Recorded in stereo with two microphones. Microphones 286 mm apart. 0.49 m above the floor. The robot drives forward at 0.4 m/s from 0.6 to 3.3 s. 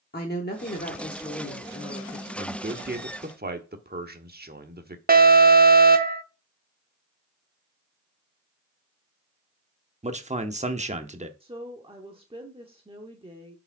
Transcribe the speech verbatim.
I know nothing about this story. Um, When both gave up the fight, the Persians joined the victory. Much fun sunshine today. So I will spend this snowy day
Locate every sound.
0.1 s a woman speaking: 35° left (ahead or behind), 1.2 m
2.4 s a man speaking: 30° right (ahead or behind), 1.0 m; by 5.0 s 35° right (ahead or behind), 0.9 m
5.1 s an alarm: 30° right (ahead or behind), 0.6 m
10.0 s a man speaking: 25° right (ahead or behind), 0.7 m
11.4 s a woman speaking: 20° right (ahead or behind), 1.0 m